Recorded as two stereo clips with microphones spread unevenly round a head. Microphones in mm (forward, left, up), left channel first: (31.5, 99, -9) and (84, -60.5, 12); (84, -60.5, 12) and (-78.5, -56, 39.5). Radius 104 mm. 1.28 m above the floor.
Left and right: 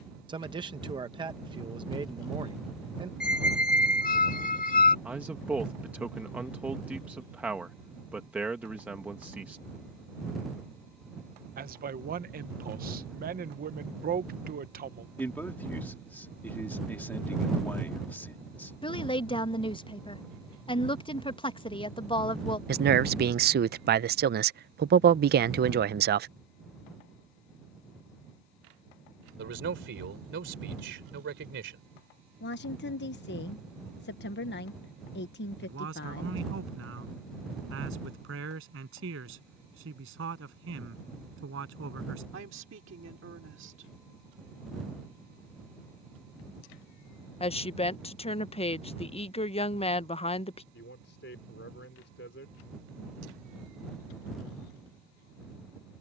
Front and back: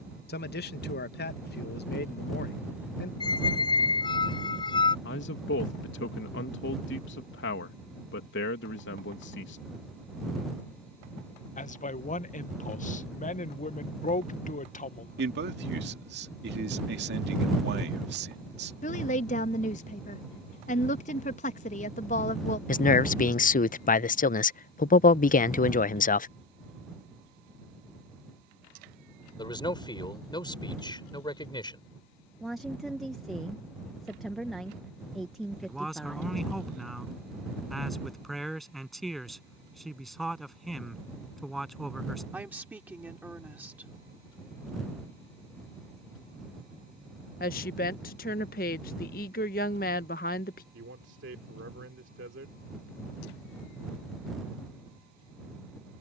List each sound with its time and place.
0.3 s a man speaking: 10° right
3.2 s a squeak: 70° left
5.0 s a man speaking: 10° left
11.6 s a man speaking: 35° right
15.2 s a man speaking: 170° right
18.8 s a woman speaking: 50° left
22.7 s a man speaking: 40° right
29.4 s a man speaking: 65° right
32.4 s a woman speaking: 90° left
35.6 s a man speaking: 90° right
42.3 s a woman speaking: 100° right
47.4 s a woman speaking: 50° left
50.7 s a man speaking: 150° left